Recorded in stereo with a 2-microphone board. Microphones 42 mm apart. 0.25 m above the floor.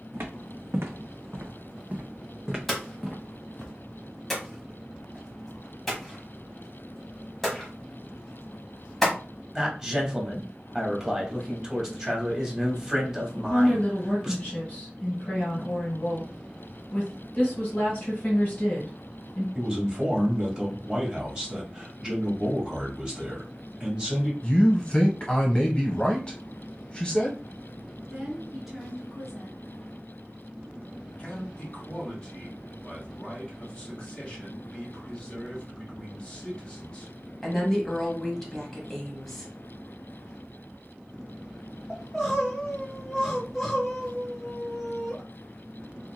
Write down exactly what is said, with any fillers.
That gentleman, I replied, looking towards the traveller, is no friend of mine. On your little workmanships, in crayon or in wool. With this was last her fingers did. In he was informed at the White House that General Beauregard was there, and sending... You think I may be right? She said. Then he turned to Cosette. Can equality by the right of succession be preserved between citizens? And then the Earl winked back at Ames.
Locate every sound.
0.1 s footsteps: 65° right (ahead or behind), 1.1 m; by 3.7 s 5° left (ahead or behind), 1.5 m
2.7 s hammering: 10° left (ahead or behind), 1.2 m
9.6 s a man speaking: 20° right (ahead or behind), 1.0 m
13.4 s a woman speaking: 40° left (ahead or behind), 1.8 m
19.6 s a man speaking: 20° right (ahead or behind), 1.0 m
24.4 s a man speaking: 25° left (ahead or behind), 1.2 m
28.1 s a woman speaking: centre (ahead or behind), 1.9 m
31.2 s a man speaking: 20° left (ahead or behind), 1.8 m
37.4 s a woman speaking: 5° left (ahead or behind), 1.2 m
41.9 s crying: centre (ahead or behind), 1.2 m